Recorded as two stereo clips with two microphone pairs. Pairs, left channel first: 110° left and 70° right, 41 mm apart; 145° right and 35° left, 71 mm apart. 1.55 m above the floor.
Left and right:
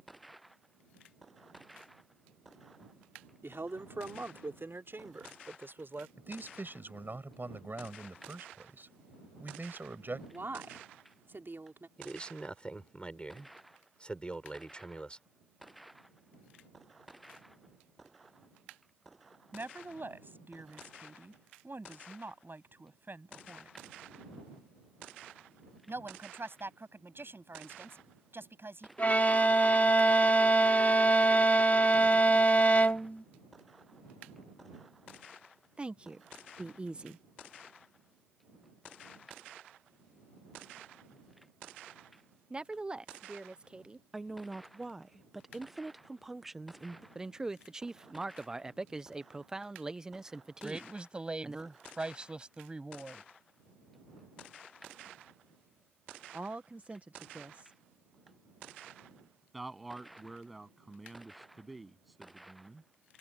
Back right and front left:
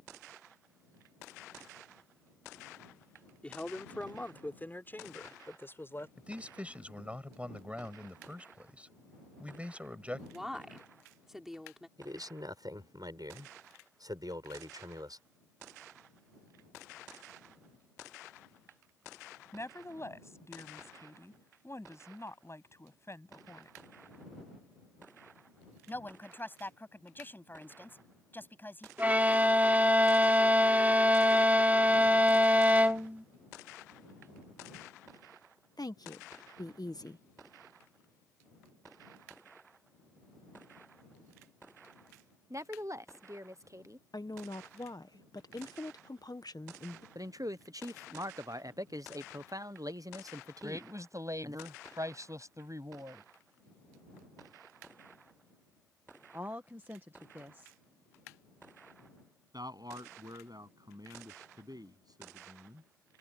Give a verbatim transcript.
He held him for a month within her chamber, but this was left... If these fishes were not upon the ground in the first place, we base our objection... Why? Said the old man. It is nothing, my dear, said the old lady tremulous. Nevertheless, dear Miss Katie, one does not like to offend the hornet. No one could trust that crooked magician, for instance, just because he... Thank you. Be easy. Nevertheless, dear Miss Katie, I know not why, but infinite compunctions in... But in truth, the chief mark of our epic is a profound laziness and fatigue. Great was the labor, the... priceless the reward. All consented to this. Thou art where thou commandest to be, said the demon.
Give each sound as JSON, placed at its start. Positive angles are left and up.
{"t": 3.4, "sound": "a man speaking", "azimuth_deg": -70}
{"t": 6.2, "sound": "a man speaking", "azimuth_deg": -35}
{"t": 10.3, "sound": "a woman speaking", "azimuth_deg": -50}
{"t": 12.0, "sound": "a man speaking", "azimuth_deg": 50}
{"t": 19.5, "sound": "a woman speaking", "azimuth_deg": -95}
{"t": 25.9, "sound": "a woman speaking", "azimuth_deg": -85}
{"t": 29.0, "sound": "a violin", "azimuth_deg": 95}
{"t": 35.8, "sound": "a woman speaking", "azimuth_deg": -130}
{"t": 42.5, "sound": "a woman speaking", "azimuth_deg": -5}
{"t": 44.1, "sound": "a woman speaking", "azimuth_deg": -150}
{"t": 47.1, "sound": "a man speaking", "azimuth_deg": 5}
{"t": 50.6, "sound": "a woman speaking", "azimuth_deg": 0}
{"t": 56.3, "sound": "a woman speaking", "azimuth_deg": -20}
{"t": 59.5, "sound": "a man speaking", "azimuth_deg": 20}